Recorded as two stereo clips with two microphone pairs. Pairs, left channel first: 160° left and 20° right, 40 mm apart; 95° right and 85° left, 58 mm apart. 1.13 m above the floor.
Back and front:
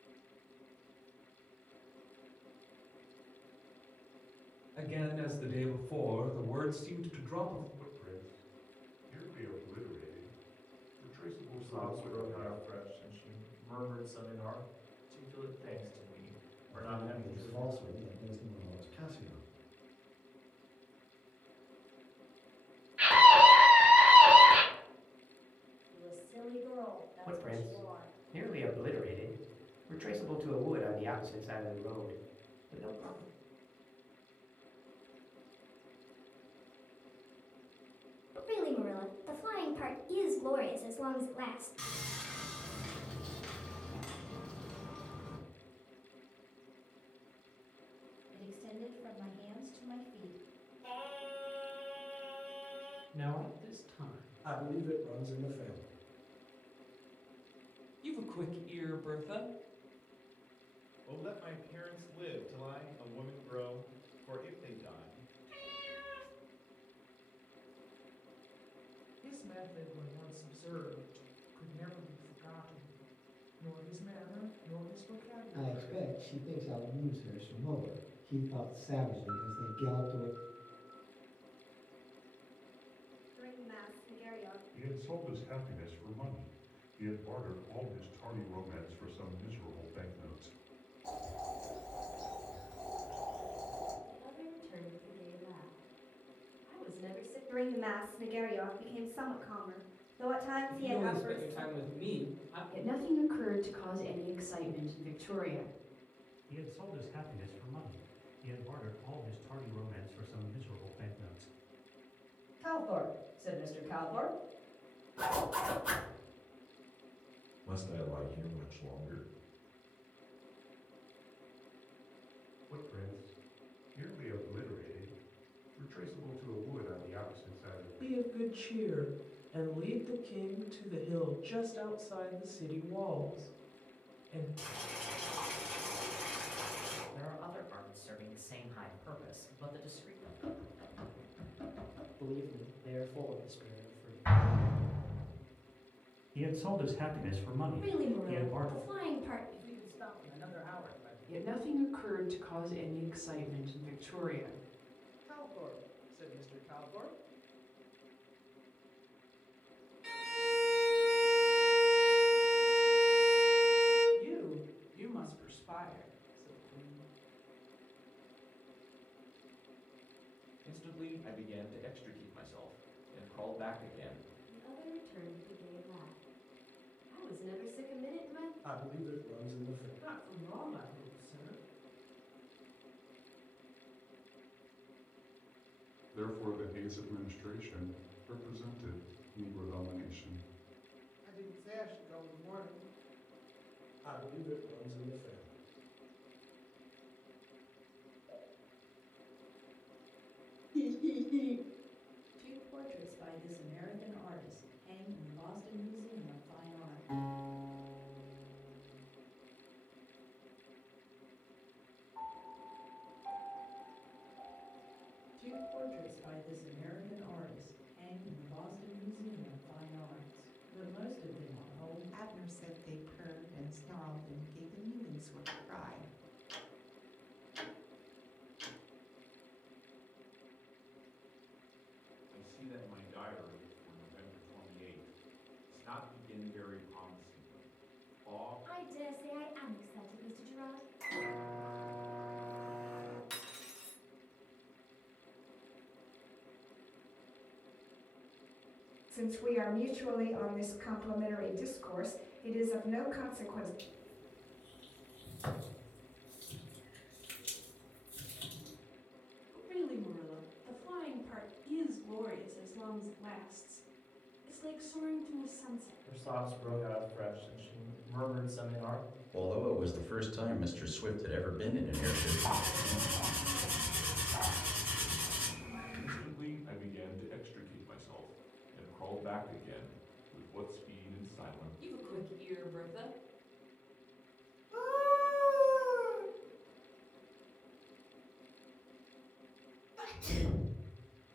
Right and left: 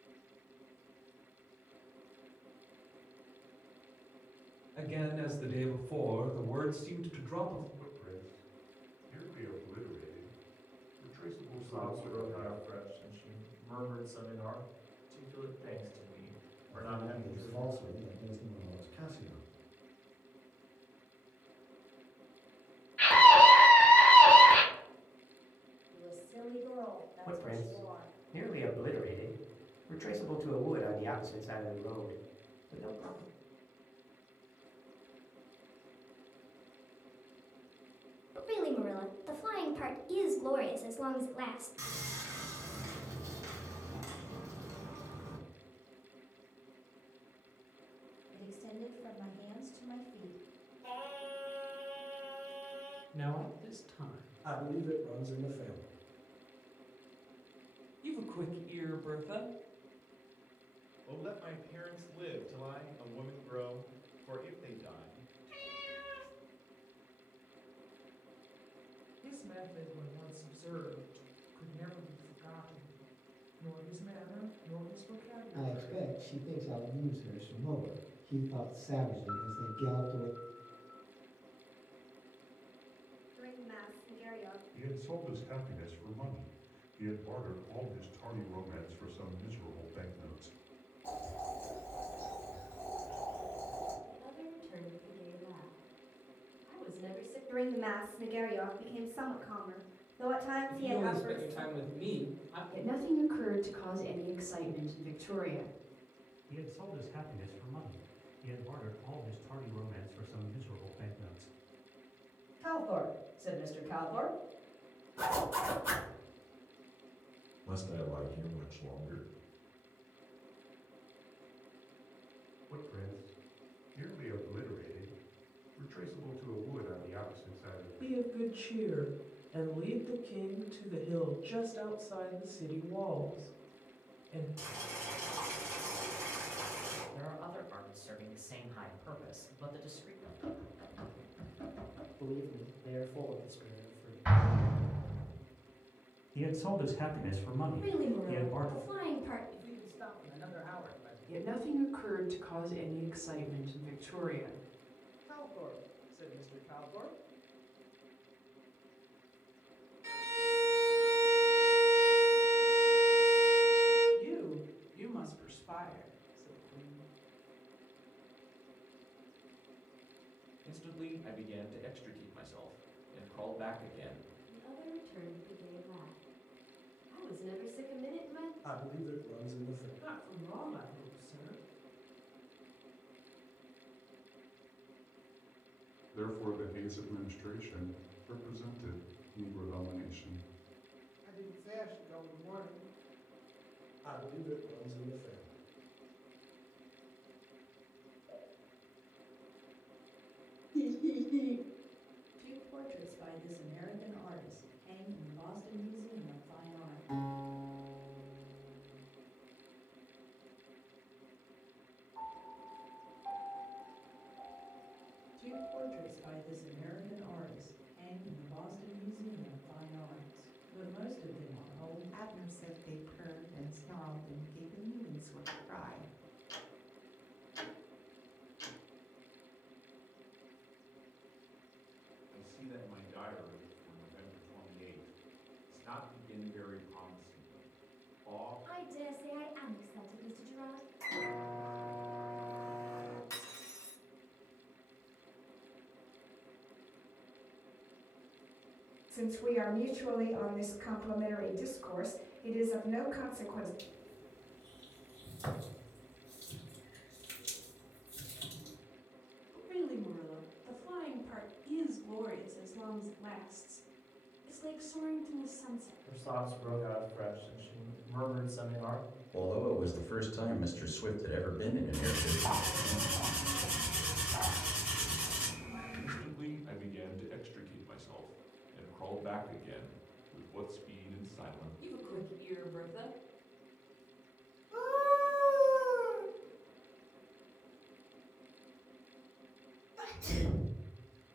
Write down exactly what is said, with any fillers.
Again, as the day before, the words seemed to drop off. Footprints, nearly obliterated, were traceable sobs were half-fresh, and she murmured some inarticulate thanks to me for not having this falsehood that Desmond was Cassio. You a silly girl, that's Footprints, what you are. Nearly obliterated, were traceable to a wood on the opposite side of the road, but no problem. Really, Marilla, the flying part is glorious as long as it lasts. It extended from my hands to my feet. Now at this time, I believe it runs in the family. You've a quick ear, Bertha. Oh, let my parents live till I, a woman, grow, for if they die. His method, when once observed, could never be forgotten, nor his manner, nor his vocabulary. I expect she thinks I'll amuse her some more, he thought savagely as they galloped away. During Mass in Garriott, he had sold his happiness for money. He had bartered all his tardy romance for some miserable banknotes. Mother returned with a gay laugh. I was never sick. During the Mass, Nagariok became somewhat calmer, though at times he had outbursts. You only spent your time with me. Yet nothing occurred to cause any excitement in Victoria. He had sold his happiness for money. He had bartered all his tardy romance for some miserable banknotes. Calthorpe, said Mister Calthorpe. Must I lie here much longer? Footprints, nearly obliterated, were traceable to a wood on the opposite side of the... Be of good cheer, and lead the king to the hill just outside the city walls. And there are other arts serving the same high purpose, but the discreet one. Believe me, they are full of the spirit of freedom. He had sold his happiness for money. Really, Marilla, the flying part. If we could stop in another hour. But... Yet nothing occurred to cause any excitement in Victoria. Calthorpe, said Mister Calthorpe. You, you must perspire, said the queen. Instantly, I began to extricate myself and crawled back again. The other returned with a gay laugh. I was never sick a minute, man. I believe it runs in the family. Not from wrong, I hope, sir. Therefore, the Hayes administration represented Negro domination. I didn't say I should go in the morning. I believe it runs in the family. Two portraits by this American artist hang in the Boston Museum of Fine Art. Two portraits by this American artist hang in the Boston Museum of Fine Arts, but most of them are old. Abner said they purred and snarled and gave the mewing sort of cry. I see that in my diary for November twenty-eighth. It's not begin very promisingly. Awe. I dare say I am excited, Mister Gerard. Since we are mutually on this complimentary discourse, it is of no consequence. Really, Marilla, the flying part is glorious as long as it lasts. It's like soaring through a sunset. Her sobs broke out afresh, and she murmured some inarticulate. Although it was the first time Mister Swift had ever been in an airship. Instantly, I began to extricate myself and crawled back again with what speed and silence. You've a quick ear, Bertha.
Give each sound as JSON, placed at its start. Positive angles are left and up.
{"t": 4.8, "sound": "a man speaking", "azimuth_deg": 150, "distance_m": 1.3}
{"t": 7.8, "sound": "a man speaking", "azimuth_deg": 100, "distance_m": 1.5}
{"t": 11.5, "sound": "a man speaking", "azimuth_deg": 90, "distance_m": 1.5}
{"t": 16.7, "sound": "a man speaking", "azimuth_deg": 100, "distance_m": 1.0}
{"t": 23.0, "sound": "a scream", "azimuth_deg": -50, "distance_m": 0.8}
{"t": 25.9, "sound": "a woman speaking", "azimuth_deg": 80, "distance_m": 0.9}
{"t": 27.3, "sound": "a man speaking", "azimuth_deg": -70, "distance_m": 0.6}
{"t": 33.0, "sound": "writing", "azimuth_deg": 10, "distance_m": 0.6}
{"t": 38.4, "sound": "a woman speaking", "azimuth_deg": 175, "distance_m": 0.7}
{"t": 41.8, "sound": "sawing", "azimuth_deg": 90, "distance_m": 0.6}
{"t": 48.3, "sound": "a woman speaking", "azimuth_deg": -70, "distance_m": 0.6}
{"t": 50.8, "sound": "singing", "azimuth_deg": 95, "distance_m": 1.7}
{"t": 53.1, "sound": "a man speaking", "azimuth_deg": -20, "distance_m": 0.5}
{"t": 54.4, "sound": "a man speaking", "azimuth_deg": 45, "distance_m": 0.6}
{"t": 58.0, "sound": "a woman speaking", "azimuth_deg": 60, "distance_m": 0.5}
{"t": 61.1, "sound": "a man speaking", "azimuth_deg": 150, "distance_m": 0.6}
{"t": 65.5, "sound": "a cat meowing", "azimuth_deg": -165, "distance_m": 1.0}
{"t": 69.2, "sound": "a woman speaking", "azimuth_deg": 130, "distance_m": 0.6}
{"t": 75.5, "sound": "a man speaking", "azimuth_deg": 110, "distance_m": 1.5}
{"t": 79.3, "sound": "a piano", "azimuth_deg": 20, "distance_m": 0.5}
{"t": 83.4, "sound": "a woman speaking", "azimuth_deg": 160, "distance_m": 1.3}
{"t": 84.7, "sound": "a man speaking", "azimuth_deg": 50, "distance_m": 1.0}
{"t": 91.0, "sound": "boiling", "azimuth_deg": -70, "distance_m": 0.9}
{"t": 94.0, "sound": "a woman speaking", "azimuth_deg": 150, "distance_m": 1.3}
{"t": 97.5, "sound": "a woman speaking", "azimuth_deg": 25, "distance_m": 0.5}
{"t": 100.7, "sound": "a man speaking", "azimuth_deg": 170, "distance_m": 1.3}
{"t": 102.7, "sound": "a woman speaking", "azimuth_deg": 90, "distance_m": 1.1}
{"t": 106.5, "sound": "a man speaking", "azimuth_deg": 125, "distance_m": 1.1}
{"t": 112.6, "sound": "a woman speaking", "azimuth_deg": 130, "distance_m": 1.4}
{"t": 115.2, "sound": "a zipper", "azimuth_deg": 40, "distance_m": 1.0}
{"t": 117.7, "sound": "a man speaking", "azimuth_deg": 125, "distance_m": 1.2}
{"t": 122.7, "sound": "a man speaking", "azimuth_deg": 140, "distance_m": 1.2}
{"t": 128.0, "sound": "a woman speaking", "azimuth_deg": 110, "distance_m": 0.7}
{"t": 134.6, "sound": "boiling", "azimuth_deg": 110, "distance_m": 1.5}
{"t": 137.1, "sound": "a man speaking", "azimuth_deg": 150, "distance_m": 0.7}
{"t": 140.2, "sound": "running footsteps", "azimuth_deg": 170, "distance_m": 1.3}
{"t": 142.2, "sound": "a man speaking", "azimuth_deg": -135, "distance_m": 0.6}
{"t": 144.2, "sound": "an explosion", "azimuth_deg": 155, "distance_m": 1.4}
{"t": 146.3, "sound": "a man speaking", "azimuth_deg": -65, "distance_m": 0.6}
{"t": 147.7, "sound": "a woman speaking", "azimuth_deg": -105, "distance_m": 1.0}
{"t": 149.5, "sound": "a man speaking", "azimuth_deg": 180, "distance_m": 1.2}
{"t": 151.3, "sound": "a woman speaking", "azimuth_deg": 40, "distance_m": 0.8}
{"t": 155.2, "sound": "a woman speaking", "azimuth_deg": -125, "distance_m": 0.5}
{"t": 160.0, "sound": "a violin", "azimuth_deg": 55, "distance_m": 0.6}
{"t": 164.2, "sound": "a woman speaking", "azimuth_deg": -160, "distance_m": 0.8}
{"t": 170.7, "sound": "a man speaking", "azimuth_deg": 165, "distance_m": 0.6}
{"t": 174.5, "sound": "a woman speaking", "azimuth_deg": 145, "distance_m": 1.4}
{"t": 178.6, "sound": "a man speaking", "azimuth_deg": -65, "distance_m": 0.5}
{"t": 180.0, "sound": "a woman speaking", "azimuth_deg": 170, "distance_m": 1.7}
{"t": 186.1, "sound": "a man speaking", "azimuth_deg": -80, "distance_m": 0.9}
{"t": 191.2, "sound": "a woman speaking", "azimuth_deg": 90, "distance_m": 1.3}
{"t": 194.0, "sound": "a man speaking", "azimuth_deg": -165, "distance_m": 0.8}
{"t": 198.3, "sound": "a pop", "azimuth_deg": 105, "distance_m": 1.6}
{"t": 200.7, "sound": "laughter", "azimuth_deg": -120, "distance_m": 0.6}
{"t": 202.4, "sound": "a woman speaking", "azimuth_deg": 55, "distance_m": 0.9}
{"t": 207.1, "sound": "a guitar", "azimuth_deg": -175, "distance_m": 0.8}
{"t": 212.2, "sound": "a piano", "azimuth_deg": 130, "distance_m": 1.4}
{"t": 215.4, "sound": "a woman speaking", "azimuth_deg": 165, "distance_m": 1.6}
{"t": 222.1, "sound": "a woman speaking", "azimuth_deg": -130, "distance_m": 0.6}
{"t": 225.4, "sound": "ticking", "azimuth_deg": -100, "distance_m": 0.6}
{"t": 232.3, "sound": "a man speaking", "azimuth_deg": 35, "distance_m": 0.8}
{"t": 238.7, "sound": "a woman speaking", "azimuth_deg": 95, "distance_m": 1.6}
{"t": 241.0, "sound": "a microwave", "azimuth_deg": 75, "distance_m": 1.2}
{"t": 243.3, "sound": "cutlery clinking", "azimuth_deg": -110, "distance_m": 0.6}
{"t": 249.1, "sound": "a woman speaking", "azimuth_deg": 100, "distance_m": 1.7}
{"t": 253.8, "sound": "crushing", "azimuth_deg": 110, "distance_m": 1.5}
{"t": 259.5, "sound": "a woman speaking", "azimuth_deg": 100, "distance_m": 1.7}
{"t": 266.1, "sound": "a man speaking", "azimuth_deg": -95, "distance_m": 0.9}
{"t": 269.3, "sound": "a man speaking", "azimuth_deg": -95, "distance_m": 0.6}
{"t": 271.9, "sound": "cutlery clinking", "azimuth_deg": 15, "distance_m": 0.7}
{"t": 276.0, "sound": "a man speaking", "azimuth_deg": 175, "distance_m": 0.7}
{"t": 281.8, "sound": "a woman speaking", "azimuth_deg": -105, "distance_m": 0.6}
{"t": 284.7, "sound": "a scream", "azimuth_deg": 165, "distance_m": 1.0}
{"t": 290.0, "sound": "a sneeze", "azimuth_deg": 105, "distance_m": 1.6}